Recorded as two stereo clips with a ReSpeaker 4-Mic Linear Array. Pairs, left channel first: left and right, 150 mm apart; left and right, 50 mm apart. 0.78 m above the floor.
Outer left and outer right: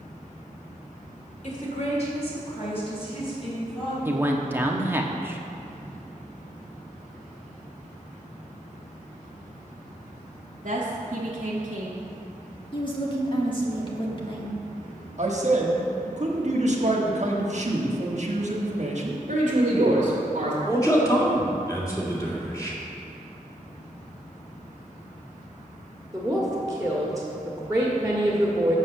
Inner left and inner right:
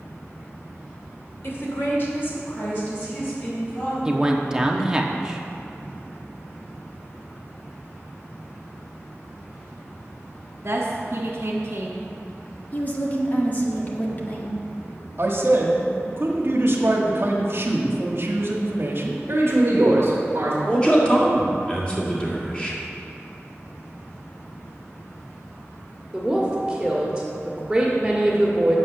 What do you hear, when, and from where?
1.4 s a woman speaking: 55° left (ahead or behind), 1.9 m; by 4.0 s 35° left (ahead or behind), 5 m
4.0 s a man speaking: 15° right (ahead or behind), 1.0 m
10.6 s a woman speaking: 55° right (ahead or behind), 1.1 m
12.7 s a woman speaking: 35° left (ahead or behind), 1.5 m
15.2 s a man speaking: 50° right (ahead or behind), 1.2 m
19.3 s a man speaking: 60° right (ahead or behind), 1.6 m
20.7 s a man speaking: 20° left (ahead or behind), 2 m
26.1 s a woman speaking: centre (ahead or behind), 1.5 m